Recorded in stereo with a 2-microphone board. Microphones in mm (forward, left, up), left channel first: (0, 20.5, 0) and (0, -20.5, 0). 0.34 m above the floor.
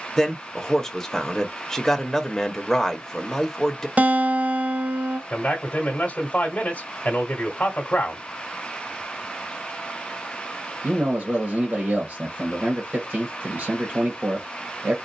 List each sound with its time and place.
0.2 s a man speaking: 10° left (ahead or behind), 1.0 m
4.0 s a guitar: 35° right (ahead or behind), 1.0 m
5.3 s a man speaking: 35° left (ahead or behind), 1.4 m
10.8 s a man speaking: 40° right (ahead or behind), 1.5 m